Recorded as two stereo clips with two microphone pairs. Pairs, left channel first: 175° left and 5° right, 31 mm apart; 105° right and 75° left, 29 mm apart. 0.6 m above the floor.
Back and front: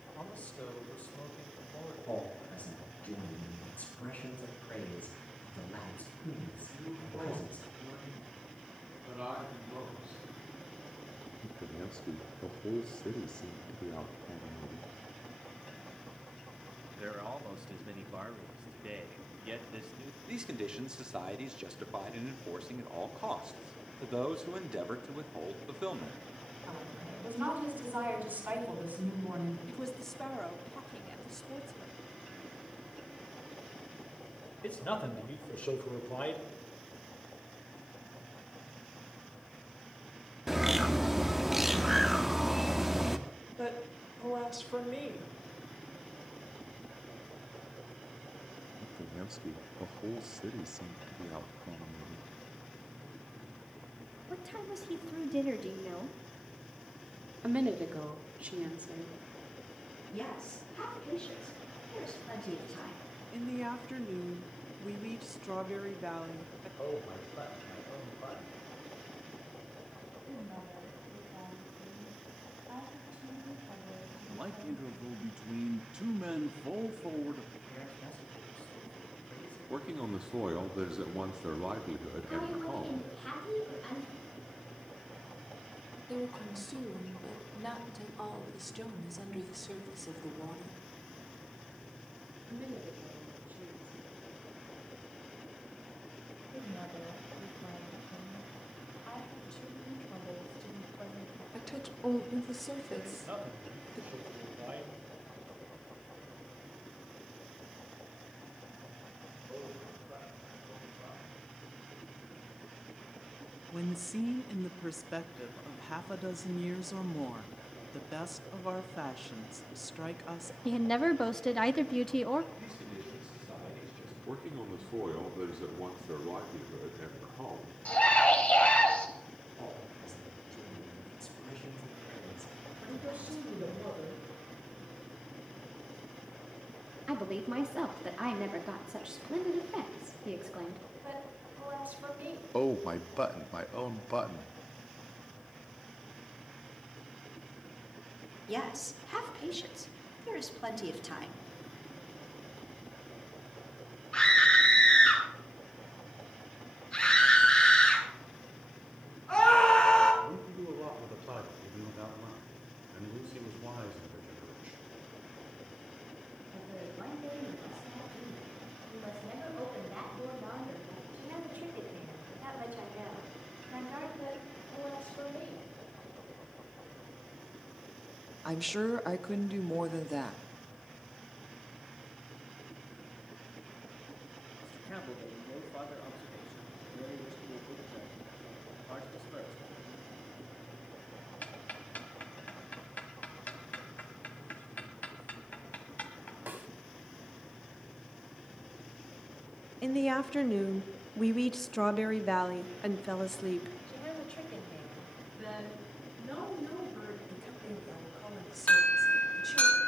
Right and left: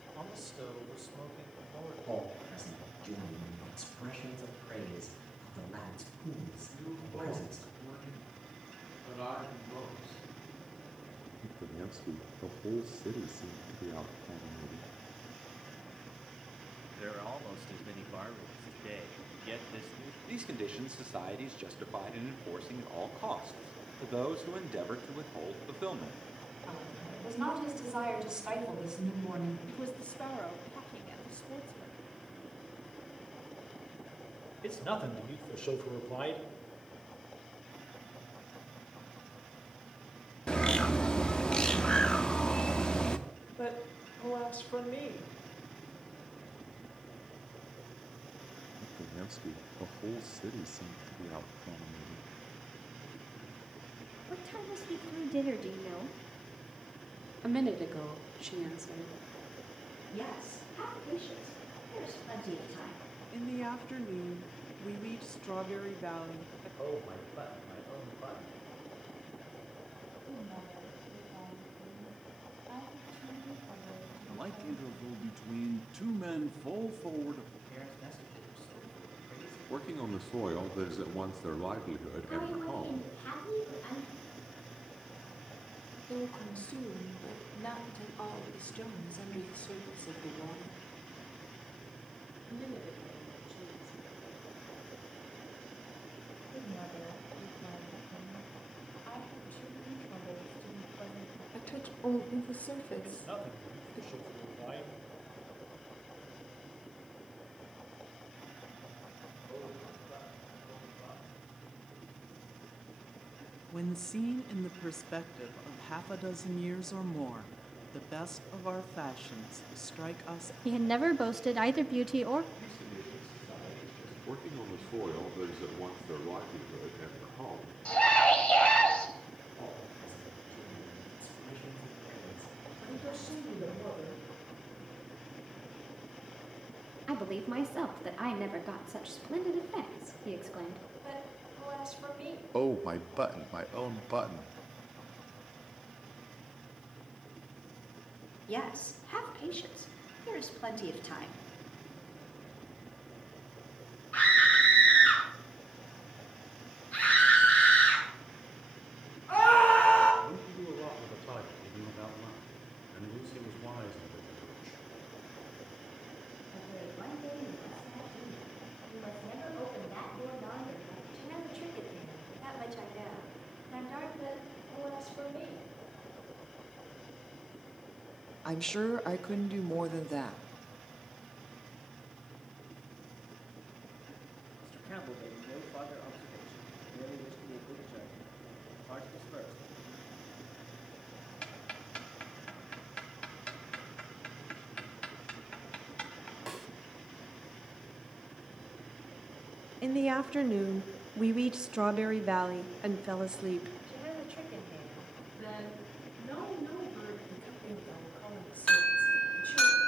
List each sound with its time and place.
0.1 s a man speaking: 170° left, 2.5 m
2.1 s a man speaking: 170° right, 7 m
6.7 s a woman speaking: 50° right, 9 m
11.4 s a man speaking: 125° left, 0.8 m
17.0 s a man speaking: 10° left, 0.8 m
20.3 s a man speaking: 45° left, 1.1 m
26.7 s a woman speaking: 5° left, 4.5 m
29.7 s a woman speaking: 115° right, 1.4 m
34.6 s a man speaking: 160° right, 2.5 m
40.5 s a bird: 85° right, 0.9 m
43.6 s a woman speaking: 95° right, 3 m
48.8 s a man speaking: 40° left, 0.6 m
54.3 s a woman speaking: 65° left, 1.2 m
57.4 s a woman speaking: 5° left, 1.4 m
60.1 s a woman speaking: 125° right, 7 m
63.3 s a woman speaking: 80° right, 1.0 m
66.8 s a man speaking: 165° right, 2 m
70.3 s a woman speaking: 25° left, 3 m
74.0 s a man speaking: 5° left, 0.8 m
77.6 s a man speaking: 165° right, 4 m
79.7 s a man speaking: 35° right, 0.9 m
82.3 s a woman speaking: 105° right, 6 m
86.1 s a woman speaking: 100° right, 1.9 m
92.5 s a woman speaking: 15° right, 8 m
96.5 s a woman speaking: 125° right, 2 m
101.5 s a woman speaking: 105° right, 1.5 m
103.0 s a man speaking: 20° right, 2.5 m
109.5 s a man speaking: 65° right, 8 m
113.7 s a woman speaking: 100° right, 0.6 m
120.7 s a woman speaking: 140° left, 0.6 m
122.6 s a man speaking: 65° right, 9 m
124.3 s a man speaking: 15° left, 1.4 m
127.8 s a scream: 150° right, 3 m
129.6 s a man speaking: 120° right, 5.5 m
132.8 s a man speaking: 35° right, 7.5 m
137.1 s a woman speaking: 10° left, 1.3 m
141.0 s a woman speaking: 5° left, 4.5 m
142.5 s a man speaking: 155° left, 0.7 m
148.5 s a woman speaking: 95° right, 1.9 m
154.1 s a scream: 130° right, 6.5 m
160.2 s a man speaking: 35° right, 1.6 m
166.5 s a woman speaking: 75° right, 3.5 m
171.1 s a woman speaking: 5° right, 5.5 m
174.2 s a woman speaking: 170° left, 3.5 m
178.4 s a woman speaking: 100° right, 0.6 m
184.6 s a man speaking: 120° right, 1.3 m
191.4 s ticking: 160° right, 1.4 m
196.5 s a snare drum: 10° right, 1.3 m
199.8 s a woman speaking: 105° left, 0.7 m
203.9 s a woman speaking: 120° left, 2.5 m
205.3 s a woman speaking: 85° right, 7 m
207.3 s a woman speaking: 100° right, 3.5 m
208.7 s an alarm: 160° right, 7.5 m